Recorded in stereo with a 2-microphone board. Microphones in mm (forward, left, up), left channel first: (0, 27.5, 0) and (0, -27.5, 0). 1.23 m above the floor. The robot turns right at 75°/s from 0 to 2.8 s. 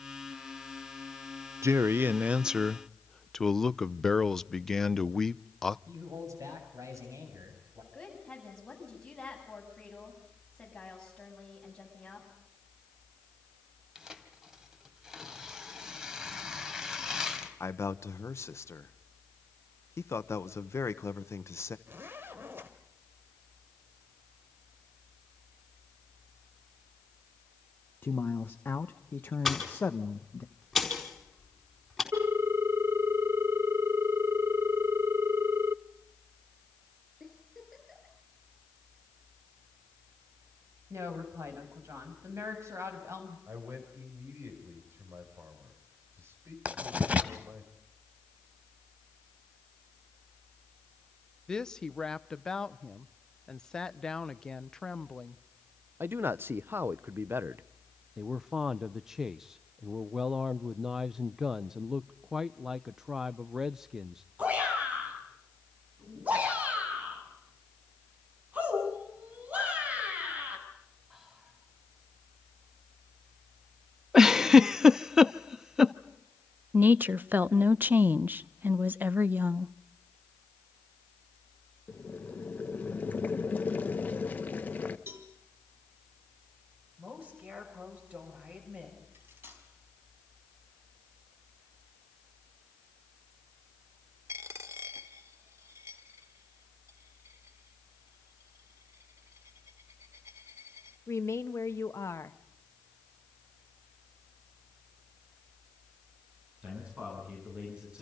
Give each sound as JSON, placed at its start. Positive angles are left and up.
{"t": 1.6, "sound": "a man speaking", "azimuth_deg": -80, "distance_m": 0.5}
{"t": 5.9, "sound": "a man speaking", "side_deg": -85, "distance_m": 7.5}
{"t": 7.9, "sound": "a woman speaking", "side_deg": 15, "distance_m": 9.0}
{"t": 13.9, "sound": "tearing paper", "side_deg": -10, "distance_m": 3.0}
{"t": 17.6, "sound": "a man speaking", "side_deg": 60, "distance_m": 1.2}
{"t": 21.9, "sound": "a zipper", "side_deg": -45, "distance_m": 2.0}
{"t": 28.0, "sound": "a man speaking", "side_deg": 40, "distance_m": 1.0}
{"t": 29.4, "sound": "a pop", "side_deg": 0, "distance_m": 4.5}
{"t": 32.1, "sound": "a ringtone", "side_deg": -60, "distance_m": 0.7}
{"t": 37.2, "sound": "a giggle", "side_deg": -5, "distance_m": 8.5}
{"t": 40.9, "sound": "a woman speaking", "side_deg": -65, "distance_m": 6.0}
{"t": 43.5, "sound": "a man speaking", "side_deg": -55, "distance_m": 6.5}
{"t": 46.6, "sound": "writing", "side_deg": -30, "distance_m": 1.5}
{"t": 51.5, "sound": "a woman speaking", "side_deg": 10, "distance_m": 0.8}
{"t": 56.0, "sound": "a man speaking", "side_deg": -45, "distance_m": 0.6}
{"t": 58.2, "sound": "a man speaking", "side_deg": -10, "distance_m": 0.5}
{"t": 64.4, "sound": "a shout", "side_deg": -30, "distance_m": 9.0}
{"t": 71.1, "sound": "whispering", "side_deg": -10, "distance_m": 9.0}
{"t": 74.1, "sound": "a giggle", "side_deg": -10, "distance_m": 0.7}
{"t": 76.7, "sound": "a woman speaking", "side_deg": -40, "distance_m": 0.7}
{"t": 81.9, "sound": "boiling", "side_deg": 35, "distance_m": 1.2}
{"t": 85.1, "sound": "a cowbell", "side_deg": -50, "distance_m": 3.5}
{"t": 87.0, "sound": "a woman speaking", "side_deg": -30, "distance_m": 8.0}
{"t": 89.1, "sound": "cutlery clinking", "side_deg": -45, "distance_m": 5.0}
{"t": 94.3, "sound": "a dropped coin", "side_deg": -65, "distance_m": 1.5}
{"t": 101.1, "sound": "a woman speaking", "side_deg": 65, "distance_m": 1.3}
{"t": 106.6, "sound": "a man speaking", "side_deg": -20, "distance_m": 9.5}